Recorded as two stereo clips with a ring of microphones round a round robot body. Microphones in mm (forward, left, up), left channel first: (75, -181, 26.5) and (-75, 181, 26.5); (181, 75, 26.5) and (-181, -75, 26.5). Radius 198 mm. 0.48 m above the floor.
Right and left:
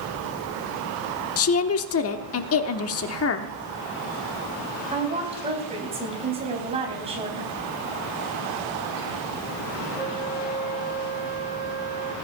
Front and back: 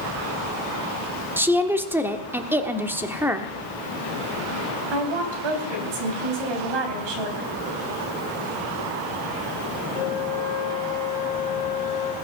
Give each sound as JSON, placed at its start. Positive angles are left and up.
{"t": 1.4, "sound": "a woman speaking", "azimuth_deg": -75, "distance_m": 1.0}
{"t": 4.9, "sound": "a woman speaking", "azimuth_deg": -170, "distance_m": 4.0}
{"t": 9.9, "sound": "a flute", "azimuth_deg": 0, "distance_m": 2.5}